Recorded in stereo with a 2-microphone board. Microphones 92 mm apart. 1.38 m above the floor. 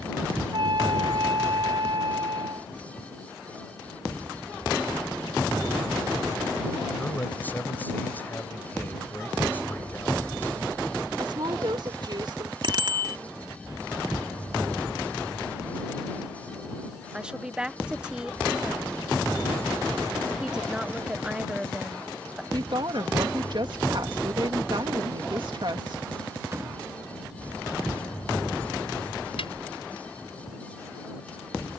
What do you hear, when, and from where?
0.5 s a flute: 60° right (ahead or behind)
7.0 s a man speaking: 20° left (ahead or behind)
11.2 s a woman speaking: 60° right (ahead or behind)
12.6 s a bicycle bell: 55° right (ahead or behind)
17.1 s a woman speaking: 10° right (ahead or behind)
22.5 s a woman speaking: 60° right (ahead or behind)
26.5 s a door slam: 25° right (ahead or behind)
29.4 s a snare drum: 80° left